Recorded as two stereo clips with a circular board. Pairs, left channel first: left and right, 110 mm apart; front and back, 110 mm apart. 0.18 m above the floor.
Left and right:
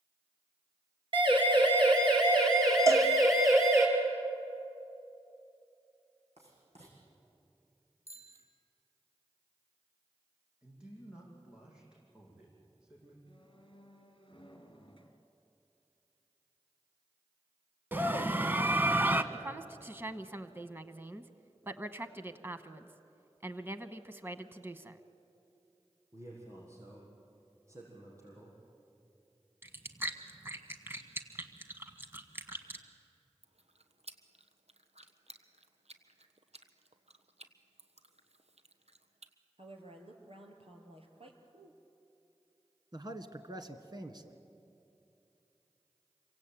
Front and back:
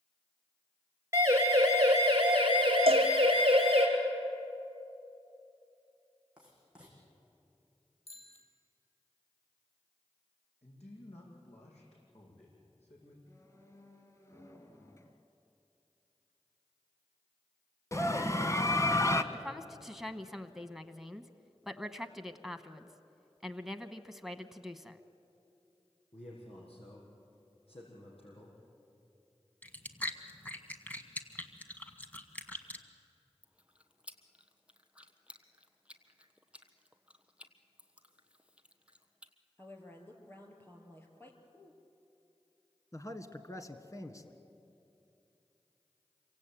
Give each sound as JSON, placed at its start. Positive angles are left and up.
{"t": 1.1, "sound": "a siren", "azimuth_deg": -120, "distance_m": 4.0}
{"t": 2.9, "sound": "a cowbell", "azimuth_deg": -150, "distance_m": 2.0}
{"t": 6.4, "sound": "writing", "azimuth_deg": -100, "distance_m": 6.5}
{"t": 8.1, "sound": "a bicycle bell", "azimuth_deg": 25, "distance_m": 4.0}
{"t": 10.6, "sound": "a man speaking", "azimuth_deg": -5, "distance_m": 7.5}
{"t": 13.3, "sound": "a squeak", "azimuth_deg": 55, "distance_m": 2.5}
{"t": 17.9, "sound": "a scream", "azimuth_deg": -35, "distance_m": 1.4}
{"t": 19.3, "sound": "a woman speaking", "azimuth_deg": -100, "distance_m": 1.0}
{"t": 26.1, "sound": "a man speaking", "azimuth_deg": -25, "distance_m": 6.0}
{"t": 29.6, "sound": "chewing", "azimuth_deg": -55, "distance_m": 1.6}
{"t": 33.4, "sound": "chewing", "azimuth_deg": -100, "distance_m": 1.2}
{"t": 39.6, "sound": "a woman speaking", "azimuth_deg": -70, "distance_m": 3.5}
{"t": 42.9, "sound": "a man speaking", "azimuth_deg": -50, "distance_m": 1.7}